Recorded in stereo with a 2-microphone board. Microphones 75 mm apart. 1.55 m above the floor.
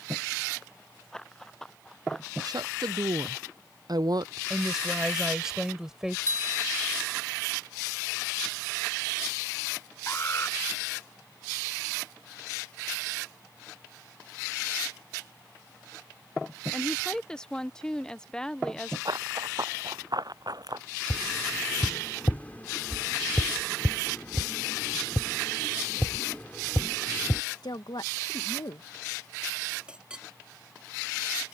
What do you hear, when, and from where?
1.1 s running footsteps: 10° left (ahead or behind); by 3.4 s 5° left (ahead or behind)
2.4 s a woman speaking: 65° right (ahead or behind)
4.5 s a woman speaking: 5° right (ahead or behind)
6.3 s a bicycle bell: 40° left (ahead or behind)
10.1 s an alarm: 35° left (ahead or behind)
16.7 s a woman speaking: 10° left (ahead or behind)
19.1 s running footsteps: 65° right (ahead or behind)
21.1 s tapping: 20° left (ahead or behind)
27.6 s a woman speaking: 70° left (ahead or behind)
29.9 s a clink: 15° right (ahead or behind)